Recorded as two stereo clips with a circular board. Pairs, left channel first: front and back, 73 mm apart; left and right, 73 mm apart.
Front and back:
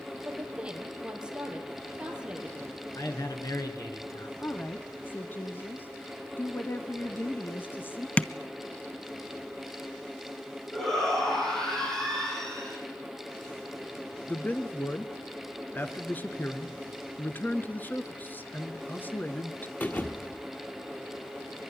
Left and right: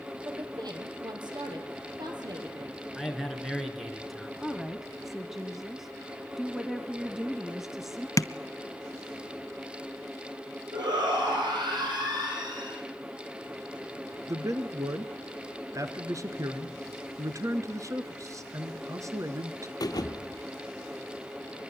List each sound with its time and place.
0.2 s a woman speaking: 105° right, 4 m
3.0 s a man speaking: straight ahead, 2.5 m
4.4 s a woman speaking: 10° right, 1.2 m
8.2 s tapping: 65° left, 0.7 m
10.7 s a shout: 85° right, 9 m
14.3 s a man speaking: 60° right, 1.9 m
19.8 s a thud: 65° left, 1.9 m